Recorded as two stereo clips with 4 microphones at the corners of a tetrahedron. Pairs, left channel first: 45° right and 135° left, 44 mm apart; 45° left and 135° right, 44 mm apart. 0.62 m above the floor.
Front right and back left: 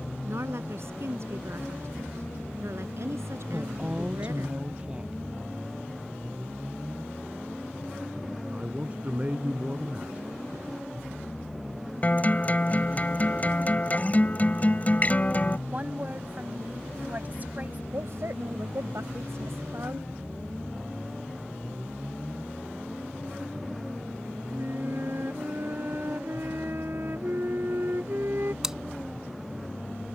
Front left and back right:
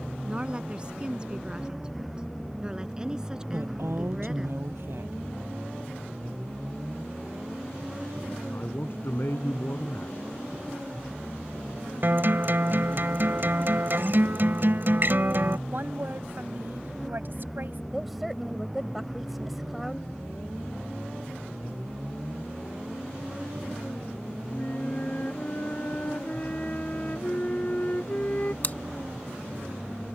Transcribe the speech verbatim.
nor let their skins be brought into it, nor let any such oath be read of. I won't delay you more than that. One word from me, you are disgraced, most certainly with good buckwheats, Miss Cloud.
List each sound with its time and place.
0.2 s a woman speaking: 160° left; by 4.5 s 150° left
3.5 s a woman speaking: 160° right
8.5 s a man speaking: 75° left
12.0 s a guitar: 100° right
15.7 s a woman speaking: 175° right
17.9 s a woman speaking: 140° left
24.5 s a flute: 100° left
28.6 s chewing: 60° left